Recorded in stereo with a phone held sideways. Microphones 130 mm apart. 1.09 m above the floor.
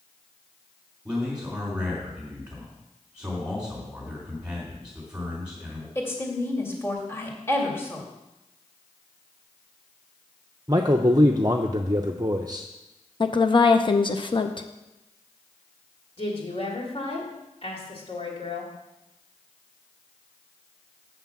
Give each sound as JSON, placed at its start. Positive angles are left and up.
{"t": 1.1, "sound": "a man speaking", "side_deg": -5, "distance_m": 3.0}
{"t": 6.0, "sound": "a woman speaking", "side_deg": 20, "distance_m": 1.9}
{"t": 10.7, "sound": "a man speaking", "side_deg": -30, "distance_m": 0.6}
{"t": 13.2, "sound": "a woman speaking", "side_deg": 40, "distance_m": 0.6}
{"t": 16.2, "sound": "a woman speaking", "side_deg": 50, "distance_m": 2.5}